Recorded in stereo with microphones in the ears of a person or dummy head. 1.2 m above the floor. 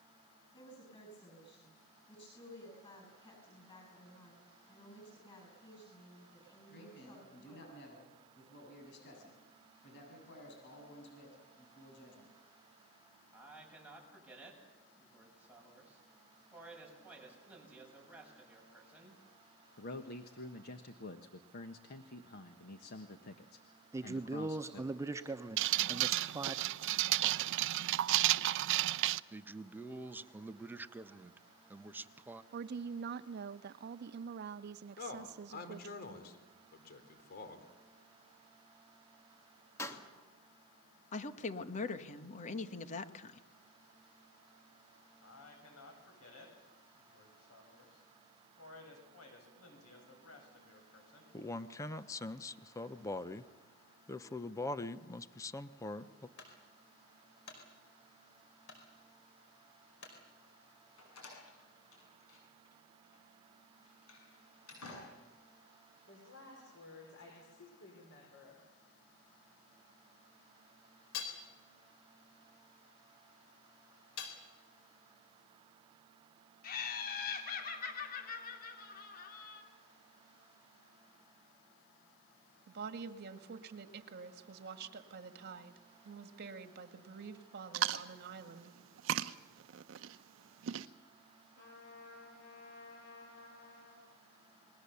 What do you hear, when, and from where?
0.5 s a woman speaking: 30° left (ahead or behind), 8.5 m
6.7 s a man speaking: 65° left (ahead or behind), 8 m
13.3 s a man speaking: 10° right (ahead or behind), 8 m
19.8 s a man speaking: 50° left (ahead or behind), 1.0 m
23.9 s a man speaking: 15° right (ahead or behind), 0.9 m
25.6 s dripping: 75° right (ahead or behind), 0.6 m
29.3 s a man speaking: 15° right (ahead or behind), 1.2 m
32.5 s a woman speaking: 55° right (ahead or behind), 0.8 m
35.0 s a man speaking: 55° left (ahead or behind), 3.5 m
39.8 s a pop: 15° left (ahead or behind), 2.5 m
41.1 s a woman speaking: 45° left (ahead or behind), 1.5 m
45.2 s a man speaking: 85° left, 7 m
51.3 s a man speaking: 15° left (ahead or behind), 1.0 m
56.4 s a clunk: 65° left (ahead or behind), 4.5 m
61.0 s a door slam: 85° left, 7.5 m
66.1 s a woman speaking: 65° left (ahead or behind), 4.5 m
71.1 s hammering: 75° left (ahead or behind), 3.5 m
76.6 s laughter: 55° left (ahead or behind), 2.5 m
82.7 s a woman speaking: 65° right (ahead or behind), 2 m
87.7 s chewing: 65° right (ahead or behind), 0.7 m
91.6 s a trumpet: 65° left (ahead or behind), 7 m